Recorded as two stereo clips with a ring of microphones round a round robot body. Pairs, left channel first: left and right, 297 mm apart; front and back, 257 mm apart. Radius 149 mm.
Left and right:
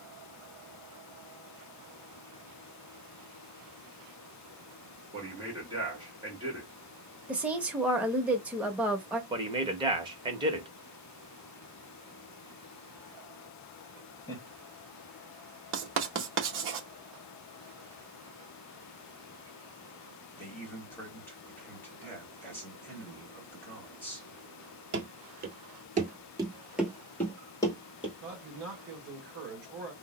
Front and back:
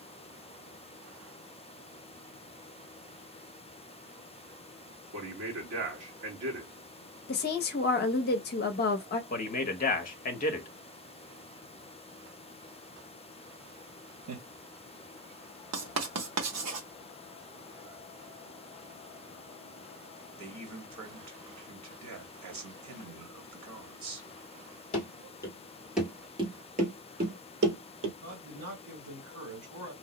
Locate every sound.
5.1 s a man speaking: 165° right, 1.7 m
7.3 s a woman speaking: 10° right, 0.7 m
9.3 s a man speaking: 25° right, 0.7 m
14.3 s laughter: 170° left, 1.3 m
15.7 s writing: 140° right, 0.8 m
20.4 s a man speaking: 175° left, 1.6 m
24.9 s running footsteps: 55° right, 1.0 m; by 28.1 s 160° left, 1.2 m
28.2 s a man speaking: 145° right, 2 m